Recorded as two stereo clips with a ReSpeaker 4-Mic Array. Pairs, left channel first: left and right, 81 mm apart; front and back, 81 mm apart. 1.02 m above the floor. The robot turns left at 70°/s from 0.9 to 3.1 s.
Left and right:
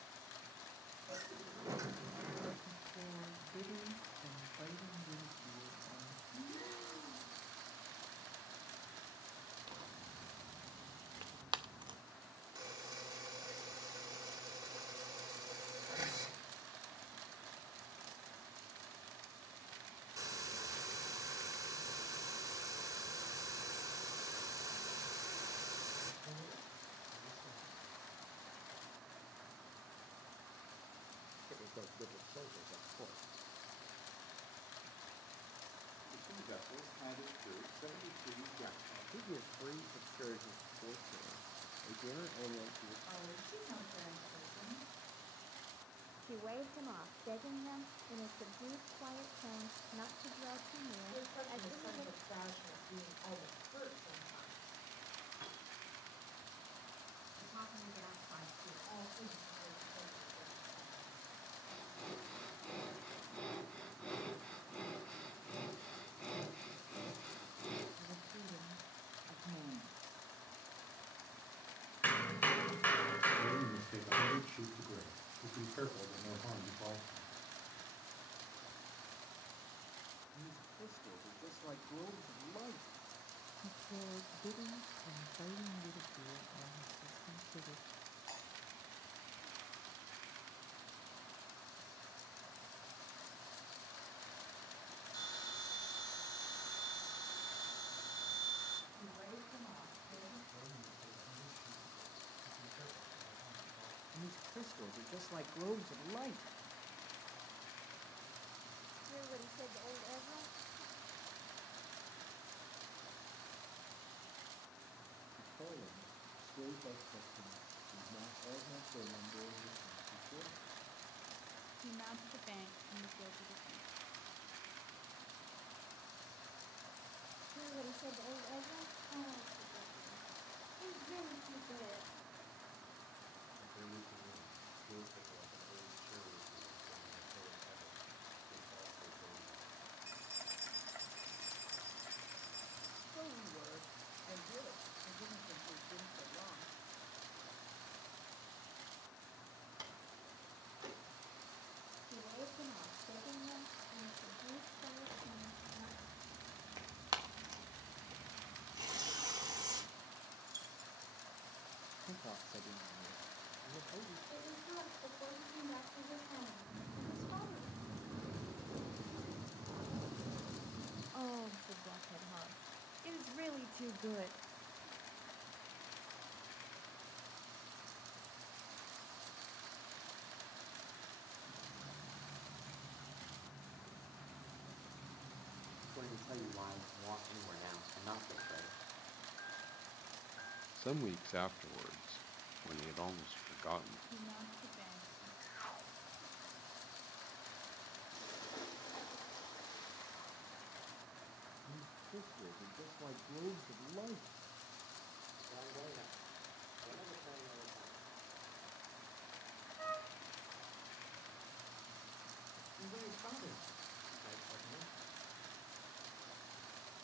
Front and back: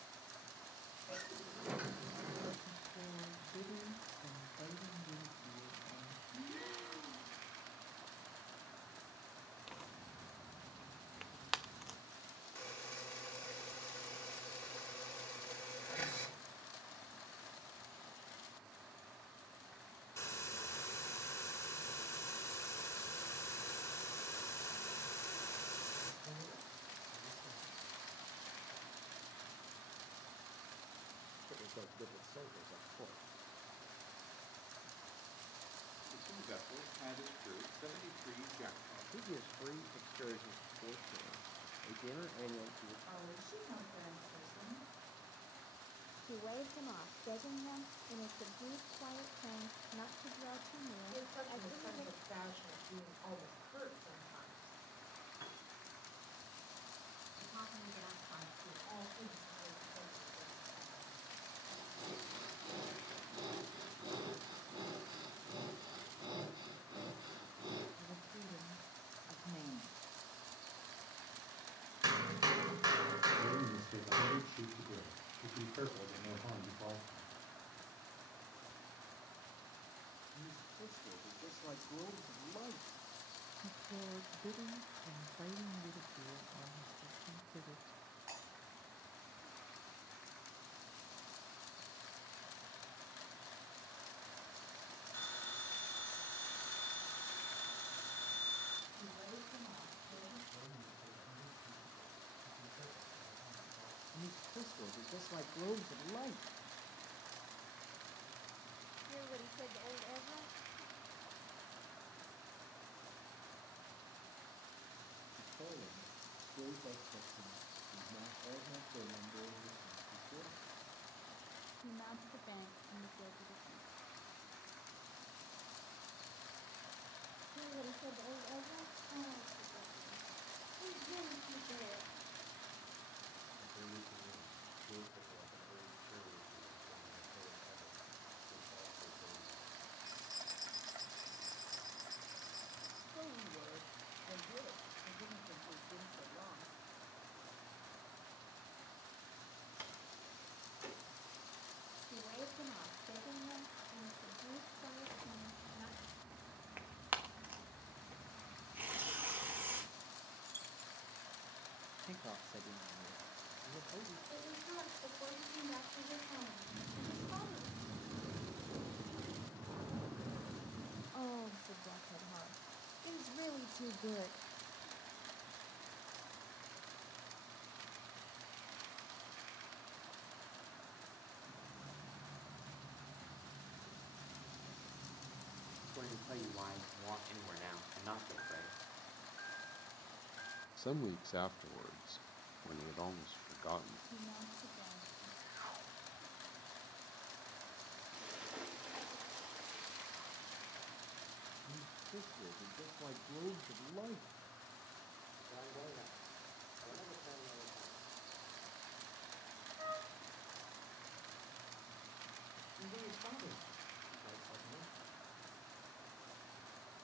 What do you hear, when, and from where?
1.1 s a sliding door: 65° right, 1.0 m; by 2.5 s 170° right, 1.0 m
2.6 s a woman speaking: 35° left, 1.8 m; by 6.2 s 5° left, 1.8 m
6.3 s a gasp: 95° left, 2 m
9.7 s tearing paper: 90° right, 0.7 m
12.6 s a buzzer: 65° right, 3.5 m
20.2 s a hiss: 50° right, 4 m
26.2 s a woman speaking: 130° right, 4.5 m
31.5 s a man speaking: 155° right, 1.1 m
36.1 s a man speaking: 110° left, 2.5 m
39.1 s a man speaking: 60° left, 0.7 m
43.1 s a woman speaking: 150° left, 6 m
46.2 s a woman speaking: 35° right, 0.9 m
51.1 s a woman speaking: 115° left, 4.5 m
55.4 s a piano: 140° right, 3.5 m
57.4 s a woman speaking: 130° right, 5 m
58.9 s a woman speaking: 80° left, 6.5 m
61.7 s breathing: 165° left, 4 m
68.0 s a woman speaking: 70° right, 1.1 m
72.0 s hammering: 155° left, 1.8 m
73.4 s a man speaking: 165° left, 2.5 m
80.3 s a man speaking: 40° left, 1.7 m
83.6 s a woman speaking: 105° left, 0.5 m
88.3 s breaking glass: 130° left, 5.5 m
95.1 s a bell: 65° left, 4 m
98.9 s a woman speaking: 170° left, 7 m
100.5 s a man speaking: 165° right, 6 m
104.1 s a man speaking: straight ahead, 1.1 m
109.1 s a woman speaking: 125° right, 0.6 m
115.4 s a man speaking: straight behind, 1.5 m
121.8 s a woman speaking: 5° left, 0.8 m
127.5 s a woman speaking: 175° right, 1.5 m
129.1 s a woman speaking: 175° left, 2 m
133.6 s a man speaking: 140° right, 3 m
140.1 s keys jangling: 145° right, 0.8 m
143.2 s a woman speaking: 150° left, 1.9 m
149.8 s a door slam: 120° right, 3 m
152.1 s a woman speaking: 85° right, 2.5 m
155.1 s tearing paper: 115° right, 1.5 m
160.5 s keys jangling: 60° right, 0.7 m
162.1 s a man speaking: 100° left, 1.0 m
164.3 s a woman speaking: 100° left, 4.5 m
166.7 s snoring: 130° right, 2.5 m
171.1 s a woman speaking: 25° right, 0.9 m
181.4 s dripping: straight behind, 4 m
185.8 s a man speaking: 110° right, 2.5 m
188.3 s a chime: 55° left, 1.9 m
190.8 s a man speaking: 15° left, 0.5 m
194.1 s a woman speaking: 15° right, 2.0 m
195.4 s a whoosh: 160° left, 1.5 m
198.1 s a splash: 105° left, 2.0 m
201.7 s a man speaking: 115° right, 1.1 m
205.5 s a man speaking: 55° right, 2.5 m
209.8 s a flute: 155° left, 1.6 m
212.8 s a man speaking: 155° left, 2.5 m